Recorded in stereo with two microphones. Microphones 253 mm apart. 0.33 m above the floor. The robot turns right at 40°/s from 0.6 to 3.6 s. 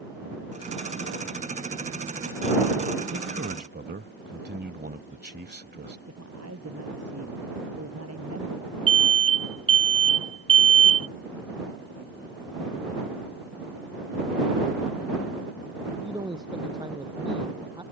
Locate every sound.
3.1 s a man speaking: 50° right (ahead or behind); by 6.0 s 40° right (ahead or behind)
6.1 s a man speaking: 75° right (ahead or behind)
8.9 s an alarm: 20° right (ahead or behind)
15.9 s a man speaking: 15° right (ahead or behind)